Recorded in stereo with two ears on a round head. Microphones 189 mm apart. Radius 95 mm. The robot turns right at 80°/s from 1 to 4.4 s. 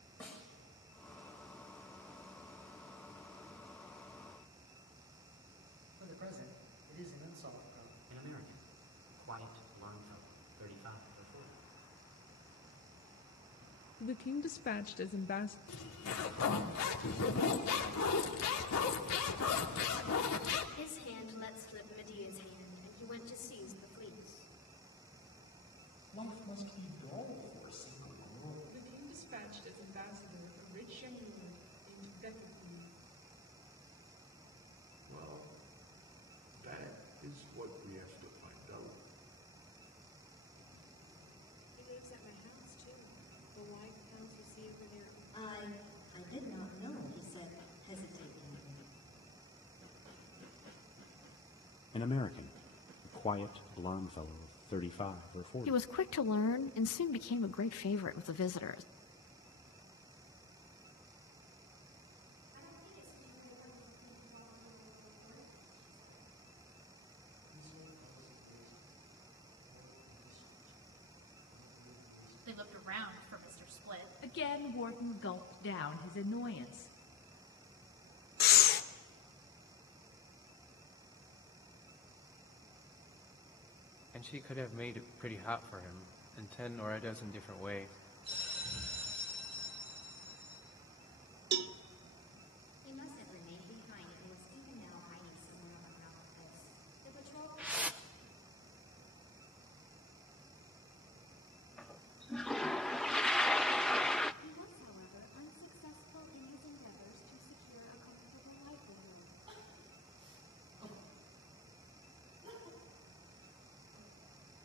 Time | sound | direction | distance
0.2 | a snare drum | 5° left (ahead or behind) | 6.5 m
6.0 | a man speaking | 55° right (ahead or behind) | 5 m
8.1 | a man speaking | 80° right | 5 m
14.0 | a woman speaking | 40° left (ahead or behind) | 0.6 m
15.7 | a zipper | 85° left | 3 m
20.8 | a woman speaking | 80° left | 3.5 m
26.1 | a man speaking | 25° left (ahead or behind) | 6 m
28.7 | a woman speaking | 45° right (ahead or behind) | 3 m
35.1 | a man speaking | 45° right (ahead or behind) | 3 m
41.8 | a woman speaking | 50° left (ahead or behind) | 3 m
45.3 | a woman speaking | 20° left (ahead or behind) | 8.5 m
51.9 | a man speaking | 25° left (ahead or behind) | 0.6 m
55.7 | a woman speaking | 80° left | 0.7 m
62.5 | a woman speaking | 50° right (ahead or behind) | 9.5 m
67.5 | a man speaking | 40° right (ahead or behind) | 8.5 m
72.5 | a woman speaking | 80° right | 1.9 m
74.2 | a woman speaking | 60° left (ahead or behind) | 1.2 m
78.4 | breathing | 45° left (ahead or behind) | 1.0 m
84.1 | a man speaking | 5° left (ahead or behind) | 0.9 m
88.3 | a bell | 25° right (ahead or behind) | 9.5 m
91.5 | a cowbell | 50° right (ahead or behind) | 0.8 m
92.8 | a woman speaking | 40° left (ahead or behind) | 4 m
97.6 | a whoosh | 5° right (ahead or behind) | 0.9 m
101.8 | a toilet flushing | 5° left (ahead or behind) | 0.6 m
104.4 | a woman speaking | 80° left | 3 m
109.5 | crying | 25° right (ahead or behind) | 7 m